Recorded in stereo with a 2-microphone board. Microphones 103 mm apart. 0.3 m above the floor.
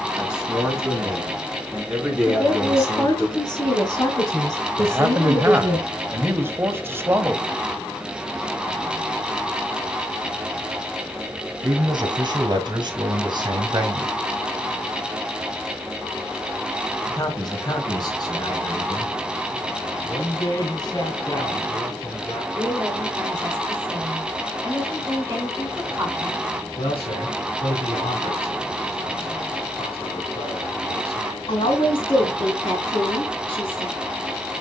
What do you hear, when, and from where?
0.2 s a man speaking: 5° right (ahead or behind), 3 m
2.3 s a woman speaking: 40° left (ahead or behind), 4 m
4.8 s a man speaking: 25° right (ahead or behind), 1.0 m
11.6 s a man speaking: 45° right (ahead or behind), 1.7 m
17.1 s a man speaking: 45° left (ahead or behind), 1.8 m
20.0 s a man speaking: 40° left (ahead or behind), 2.5 m
22.5 s a woman speaking: 20° right (ahead or behind), 3 m
26.8 s a man speaking: 65° left (ahead or behind), 3 m
31.5 s a woman speaking: 60° left (ahead or behind), 3.5 m